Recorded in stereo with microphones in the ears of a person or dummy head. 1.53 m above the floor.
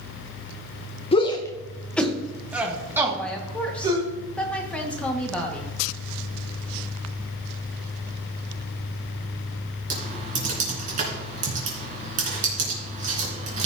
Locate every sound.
1.1 s a shout: 30° left (ahead or behind), 1.1 m; by 4.1 s 25° right (ahead or behind), 2 m
3.1 s a woman speaking: 5° left (ahead or behind), 1.9 m
9.9 s typing on a keyboard: 40° right (ahead or behind), 3 m